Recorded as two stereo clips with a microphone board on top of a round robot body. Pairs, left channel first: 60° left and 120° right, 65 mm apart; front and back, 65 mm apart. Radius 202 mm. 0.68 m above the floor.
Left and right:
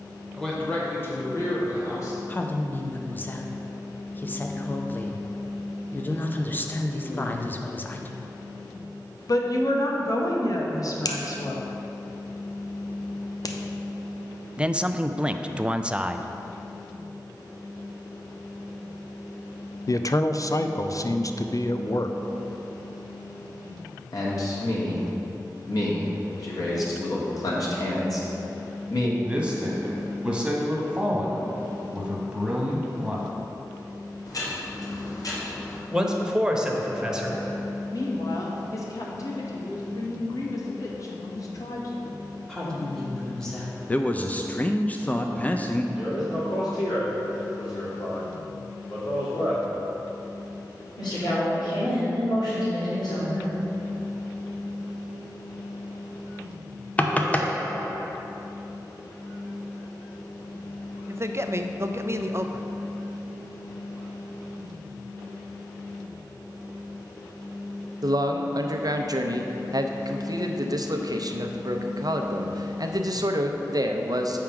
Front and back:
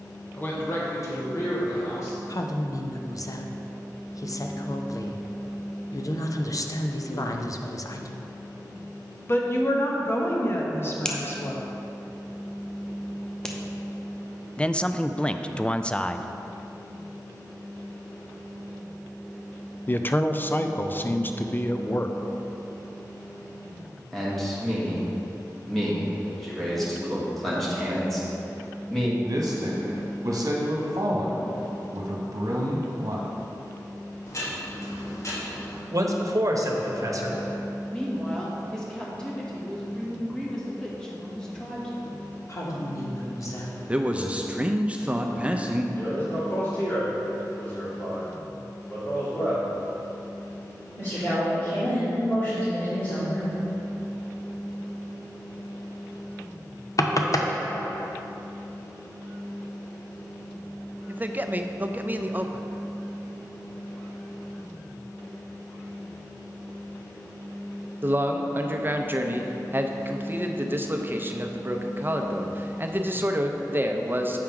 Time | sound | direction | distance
0.3 | a man speaking | 30° right | 1.1 m
2.3 | a woman speaking | 5° left | 0.8 m
9.3 | a woman speaking | 50° left | 1.2 m
11.1 | a finger snap | 80° left | 0.7 m
14.6 | a man speaking | 60° right | 0.5 m
19.9 | a man speaking | 55° left | 0.6 m
24.1 | a man speaking | 90° left | 1.6 m
29.2 | a man speaking | 160° left | 1.3 m
34.3 | ticking | 35° left | 1.7 m
35.9 | a man speaking | 160° left | 1.1 m
37.9 | a woman speaking | 80° left | 1.7 m
42.5 | a woman speaking | 25° right | 1.8 m
43.9 | a man speaking | 120° left | 0.7 m
45.9 | a man speaking | 55° left | 2.5 m
51.0 | a woman speaking | 35° left | 2.5 m
57.0 | knocking | 5° right | 0.9 m
61.1 | a man speaking | 130° right | 0.7 m
68.0 | a man speaking | 120° right | 0.7 m